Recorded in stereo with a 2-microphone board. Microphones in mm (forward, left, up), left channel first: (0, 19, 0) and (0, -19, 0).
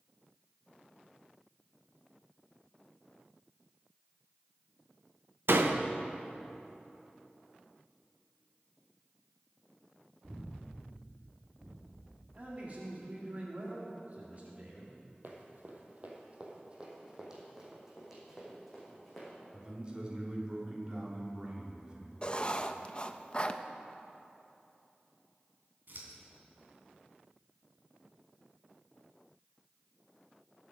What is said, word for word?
Andy seems to be doing well, said Mister David. Evans has nearly broken down in brain.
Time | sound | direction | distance
5.5 | a door slam | 85° right | 0.8 m
10.2 | breathing | 80° right | 2.5 m
12.3 | a man speaking | 45° right (ahead or behind) | 2 m
15.2 | running footsteps | 60° right (ahead or behind) | 2.5 m
19.5 | a man speaking | 25° right (ahead or behind) | 3 m
22.2 | writing | 25° left (ahead or behind) | 0.6 m
25.9 | scissors | 60° right (ahead or behind) | 3 m